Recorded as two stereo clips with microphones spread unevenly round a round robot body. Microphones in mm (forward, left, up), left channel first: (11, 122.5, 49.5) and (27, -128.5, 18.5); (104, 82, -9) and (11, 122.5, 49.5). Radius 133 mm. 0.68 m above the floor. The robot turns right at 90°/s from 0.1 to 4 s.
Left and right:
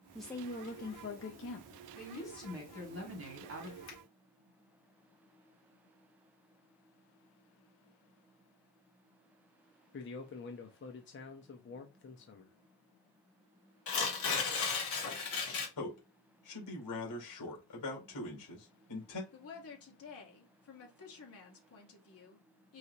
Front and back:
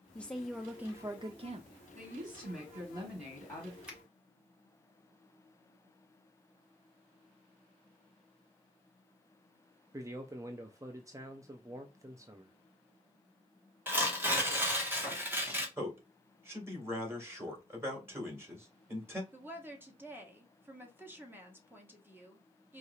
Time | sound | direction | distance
0.1 | a woman speaking | 10° right | 0.6 m
1.9 | a woman speaking | 145° left | 2 m
3.9 | a finger snap | 65° left | 2.5 m
9.9 | a man speaking | 70° left | 0.7 m
13.9 | tearing paper | 65° left | 1.9 m
15.8 | a man speaking | 85° left | 3 m
19.3 | a woman speaking | 65° left | 1.8 m